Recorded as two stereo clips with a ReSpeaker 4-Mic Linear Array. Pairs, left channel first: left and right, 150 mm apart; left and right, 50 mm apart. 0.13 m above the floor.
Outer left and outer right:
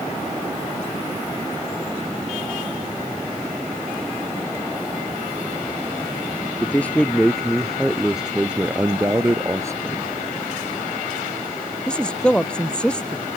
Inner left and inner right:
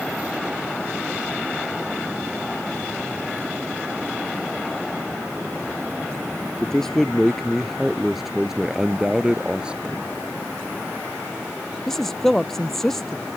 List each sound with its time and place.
6.6 s a man speaking: 10° left (ahead or behind); by 10.1 s 25° right (ahead or behind)
11.9 s a woman speaking: 5° left (ahead or behind)